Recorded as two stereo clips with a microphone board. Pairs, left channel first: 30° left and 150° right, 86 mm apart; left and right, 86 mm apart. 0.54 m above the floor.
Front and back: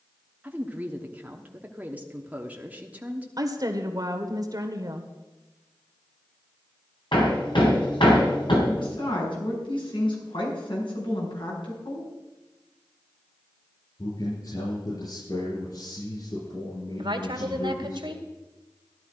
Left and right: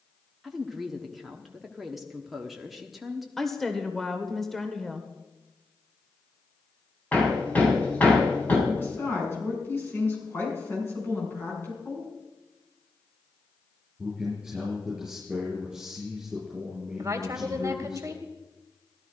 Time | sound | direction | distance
0.4 | a woman speaking | 175° right | 1.3 m
3.4 | a woman speaking | 175° left | 1.7 m
7.1 | hammering | 20° left | 4 m
8.7 | a woman speaking | 25° left | 6 m
14.0 | a man speaking | 5° right | 8 m
17.0 | a woman speaking | 145° right | 2 m